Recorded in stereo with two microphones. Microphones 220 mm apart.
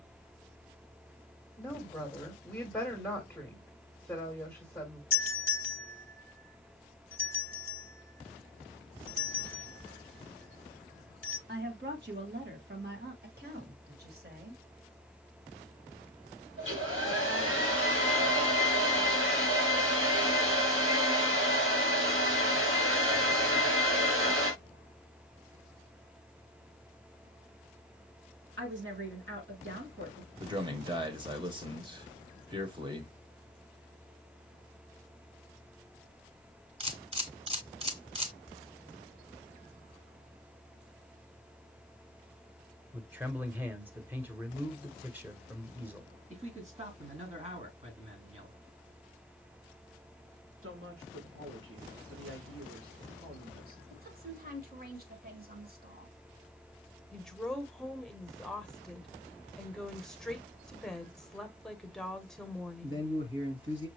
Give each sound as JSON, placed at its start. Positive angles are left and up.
{"t": 1.6, "sound": "a woman speaking", "side_deg": 5, "distance_m": 1.7}
{"t": 5.1, "sound": "a doorbell", "side_deg": 5, "distance_m": 1.8}
{"t": 11.5, "sound": "a woman speaking", "side_deg": -50, "distance_m": 2.0}
{"t": 13.2, "sound": "a woman speaking", "side_deg": -45, "distance_m": 2.0}
{"t": 16.6, "sound": "a hair dryer", "side_deg": -75, "distance_m": 3.5}
{"t": 28.6, "sound": "a woman speaking", "side_deg": -60, "distance_m": 3.0}
{"t": 30.4, "sound": "a man speaking", "side_deg": -20, "distance_m": 1.1}
{"t": 36.8, "sound": "a camera shutter", "side_deg": -25, "distance_m": 1.4}
{"t": 42.9, "sound": "a man speaking", "side_deg": -10, "distance_m": 1.0}
{"t": 46.3, "sound": "a man speaking", "side_deg": -30, "distance_m": 2.5}
{"t": 50.6, "sound": "a woman speaking", "side_deg": -75, "distance_m": 3.0}
{"t": 53.9, "sound": "a woman speaking", "side_deg": -45, "distance_m": 1.6}
{"t": 57.1, "sound": "a woman speaking", "side_deg": 5, "distance_m": 0.9}
{"t": 62.8, "sound": "a man speaking", "side_deg": -60, "distance_m": 2.5}